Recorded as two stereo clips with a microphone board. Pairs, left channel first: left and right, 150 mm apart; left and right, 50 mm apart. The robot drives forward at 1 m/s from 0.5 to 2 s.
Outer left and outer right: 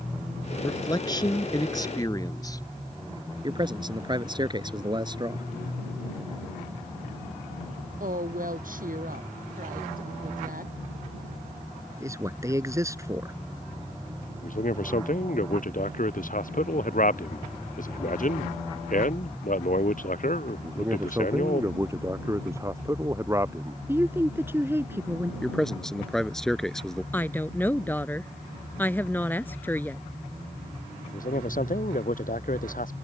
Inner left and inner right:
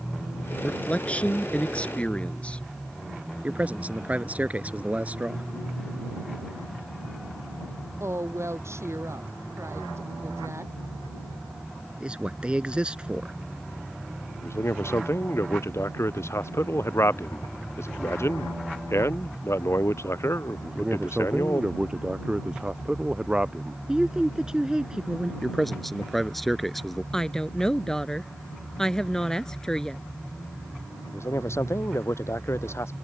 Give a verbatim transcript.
Reflection in experience. Your presence in the private staircase was the last straw. Oh, well, cheer up. Quiet and good luck. Is what they exist for. He's looking for something that which a doctor at this hospital had robbed him. As you imagine, and, not knowing which doctor, looking for something of which a doctor at this hospital had robbed him. Do you think that you hate people when... Your presence in the private staircase was the... I don't know, daughter. I have not asked her yet. He's looking for something of which a doctor at this hospital...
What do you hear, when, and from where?
0.6 s a man speaking: 25° left (ahead or behind)
3.4 s a man speaking: 30° right (ahead or behind)
8.0 s a woman speaking: 70° right (ahead or behind)
12.0 s a man speaking: 20° right (ahead or behind)
14.4 s a man speaking: 65° left (ahead or behind)
20.6 s a man speaking: 20° right (ahead or behind)
23.9 s a woman speaking: 15° right (ahead or behind)
25.4 s a man speaking: 5° left (ahead or behind)
27.1 s a woman speaking: 15° left (ahead or behind)
31.1 s a man speaking: 65° left (ahead or behind)